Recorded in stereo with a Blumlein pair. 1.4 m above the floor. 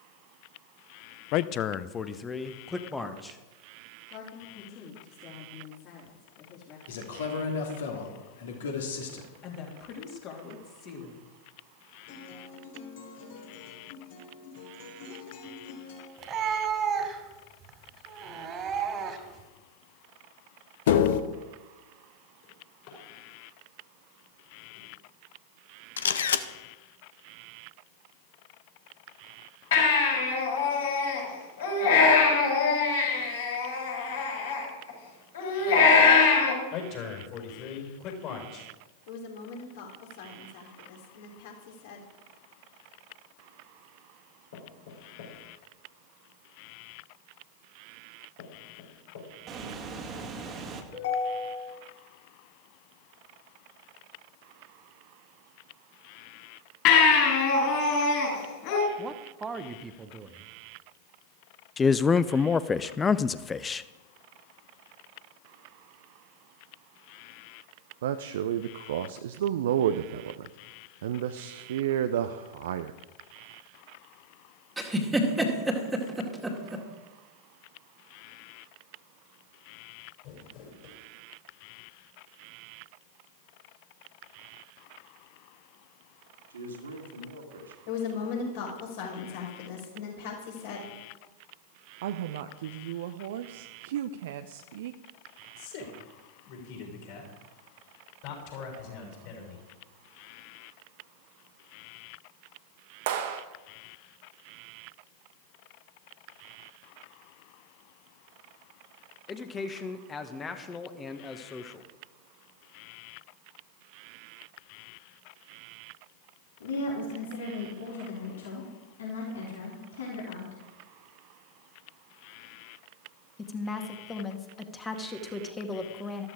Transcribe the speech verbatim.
Right turn, forty-three, quick march. Larkin continued to stand in silence with his record. He's a clever enough fellow and a good assistant. And that pretty scarlet ceiling. Turn, forty-three, quick march. There was a moment of thoughtful silence after this, and then Patsy said, "What are you people doing?" She has room for more fish, mountains of fish. But surely the cross is the lower development, and the sphere the higher. There was a moment of thoughtful silence after this, and then Patsy said, "I will not give you a horse. You can't speak." "Sit," repeated the cat. Nock tore up his nose bitterly. Education as national and as social. Leah was considerably older than Rachel, and like Andra, tender-eyed. Its massive filaments attached it to a table of granite.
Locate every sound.
1.3 s a man speaking: 40° left, 0.6 m; by 3.4 s 5° left, 1.7 m
4.1 s a woman speaking: 40° left, 4 m
6.9 s a man speaking: 60° left, 3 m
9.4 s a woman speaking: 40° left, 3 m
12.1 s a guitar: 55° left, 3.5 m
16.2 s a cat meowing: 30° right, 2.5 m
20.9 s tapping: 60° left, 1.0 m
22.4 s a drawer: 45° left, 6.5 m
26.0 s a camera shutter: 65° left, 0.8 m
29.7 s a baby crying: 65° left, 6 m
36.7 s a man speaking: 40° left, 4.5 m
39.1 s a woman speaking: 55° left, 3.5 m
44.5 s knocking: 60° left, 4 m
49.5 s a bird: 30° right, 1.9 m
50.9 s a ringtone: 60° left, 4 m
56.9 s a baby crying: 40° left, 6 m
59.0 s a man speaking: 20° right, 1.0 m
61.8 s a man speaking: 15° left, 0.5 m
68.0 s a man speaking: 60° right, 0.6 m
74.8 s a giggle: 10° right, 2 m
80.2 s crumpling: 45° left, 6.5 m
86.5 s a man speaking: 70° right, 2.5 m
87.9 s a woman speaking: 55° left, 5.5 m
92.0 s a woman speaking: 55° right, 0.6 m
95.6 s a man speaking: 50° left, 4.5 m
98.2 s a man speaking: 45° left, 6.5 m
103.1 s a clap: 50° right, 1.3 m
109.3 s a man speaking: 15° left, 1.5 m
116.6 s a woman speaking: 65° left, 4.5 m
123.4 s a woman speaking: 10° left, 1.9 m